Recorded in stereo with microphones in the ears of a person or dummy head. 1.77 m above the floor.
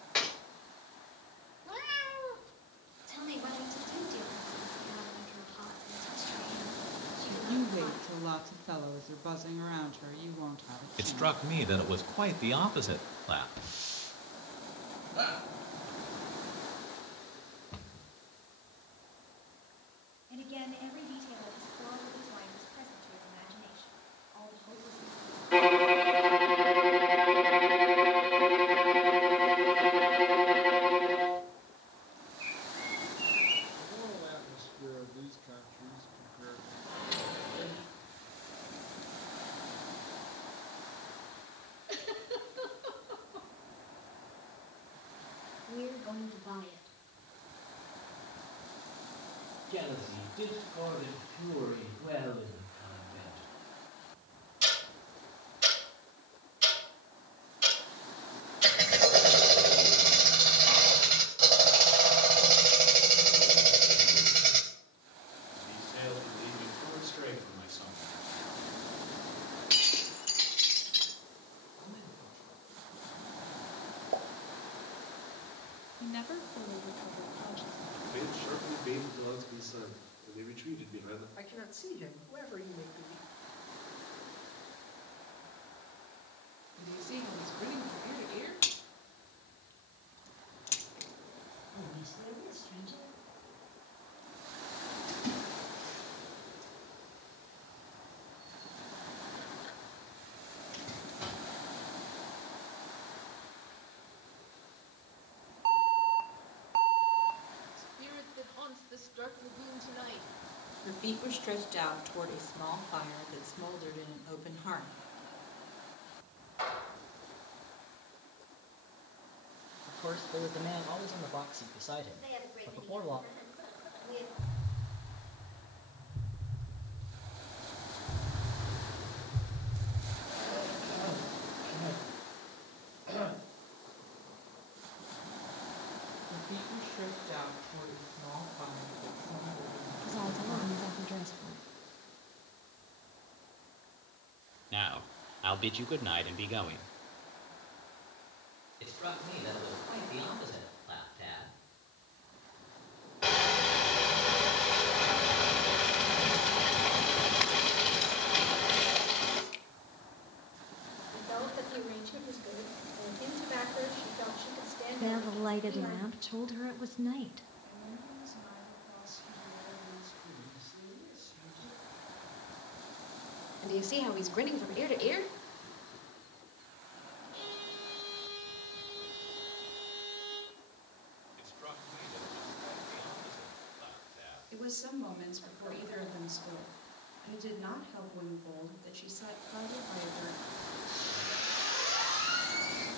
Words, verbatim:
Tell me what else to do, dear princess, if you have like her hot and touched her hand. You wait till lots of fellows are buzzing around her. You won't have a chance. It struck me that it was quite the opposite, Lap. And again, every detail of his quarrel with his wife was present to his imagination. All the hopelessness of We're going to buy it. Jealousy, discord, and fury dwell in the convent. These tales would lead me far astray from my son. He never fully recovered consciousness. Bates sharply bade the dogs be silent, and they retreated behind the... I cannot see him, whoever he may be. And do you see how he's grinning from ear to ear? Oh, he's there, stranger. That haunts this dark lagoon tonight. Her feet were stretched out toward a small fire that smoldered in an open hearth. Of course, there was the man always on the box seat beside him. They have a great but before long... We have... Her feet were stretched out toward a small fire that smoldered in an Besides, I wasn't exactly dressed for it. Now, I'll bid you good night and be going. It struck me that it was quite the opposite, laughed Tad. He felt that the arrangement was good, and with him to back her, she felt she could stand there. The lighted lamp told her it was night. And when it is night across here, this could say a stranger. And do you see how he's grinning from ear to ear? It struck me that it was quite the opposite, laughed Tad. It was some moments before either of them spoke, and it did not help Wingfold that she sat clouded by a dark...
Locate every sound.
0.1 s a clap: 5° left (ahead or behind), 3 m
1.6 s a cat meowing: 10° right (ahead or behind), 1.3 m
3.1 s a woman speaking: 75° right (ahead or behind), 4 m
7.3 s a woman speaking: 70° right (ahead or behind), 0.6 m
11.0 s a man speaking: 50° right (ahead or behind), 0.5 m
13.6 s a hiss: 70° right (ahead or behind), 2.5 m
15.2 s a shout: 60° right (ahead or behind), 1.2 m
17.7 s a cupboard door: 15° left (ahead or behind), 0.9 m
20.3 s a woman speaking: 20° right (ahead or behind), 4.5 m
25.5 s a violin: centre (ahead or behind), 0.5 m
32.4 s a bird: 30° right (ahead or behind), 4.5 m
33.8 s a man speaking: 55° right (ahead or behind), 1.2 m
36.9 s a microwave: 25° right (ahead or behind), 3.5 m
41.9 s a giggle: 65° right (ahead or behind), 2 m
45.7 s a woman speaking: 15° right (ahead or behind), 2.5 m
49.7 s a man speaking: 40° right (ahead or behind), 3.5 m
54.6 s ticking: 60° right (ahead or behind), 5.5 m
58.6 s a drill: 50° right (ahead or behind), 1.0 m
65.5 s a man speaking: 50° right (ahead or behind), 5 m
69.7 s breaking glass: 25° right (ahead or behind), 0.9 m
71.8 s a woman speaking: 85° right, 5.5 m
74.1 s a pop: 75° right (ahead or behind), 0.6 m
76.0 s a woman speaking: 60° left (ahead or behind), 0.9 m
78.1 s a man speaking: 50° right (ahead or behind), 3 m
81.4 s a man speaking: 15° left (ahead or behind), 2 m
86.8 s a woman speaking: 50° right (ahead or behind), 3 m
88.6 s a crack: 15° left (ahead or behind), 0.7 m
91.7 s a man speaking: 85° right, 7 m
95.1 s a splash: 75° right (ahead or behind), 6.5 m
101.2 s a gunshot: 10° right (ahead or behind), 1.2 m
105.7 s an alarm: 65° right (ahead or behind), 0.7 m
107.8 s a woman speaking: 60° right (ahead or behind), 1.5 m
110.8 s a woman speaking: 45° left (ahead or behind), 1.3 m
116.6 s a clap: 30° right (ahead or behind), 4 m
119.9 s a man speaking: 20° right (ahead or behind), 0.8 m
122.2 s a woman speaking: 50° right (ahead or behind), 4.5 m
124.4 s an explosion: 50° right (ahead or behind), 0.8 m
130.3 s a cough: 70° right (ahead or behind), 4 m
136.3 s a woman speaking: 40° right (ahead or behind), 1.9 m
140.0 s a woman speaking: 5° right (ahead or behind), 0.8 m
144.7 s a man speaking: 35° right (ahead or behind), 0.6 m
148.8 s a man speaking: 70° right (ahead or behind), 4.5 m
153.2 s crushing: 5° left (ahead or behind), 1.6 m
159.5 s a finger snap: 50° left (ahead or behind), 0.9 m
161.1 s a woman speaking: 45° right (ahead or behind), 5.5 m
165.0 s a woman speaking: 15° right (ahead or behind), 0.6 m
167.6 s a woman speaking: 85° right, 3.5 m
170.2 s a man speaking: 65° right (ahead or behind), 5.5 m
173.6 s a woman speaking: 60° left (ahead or behind), 1.2 m
177.3 s a violin: 60° right (ahead or behind), 6 m
181.4 s a man speaking: 50° right (ahead or behind), 4.5 m
184.5 s a woman speaking: 85° right, 4 m
190.6 s a squeak: 55° right (ahead or behind), 7 m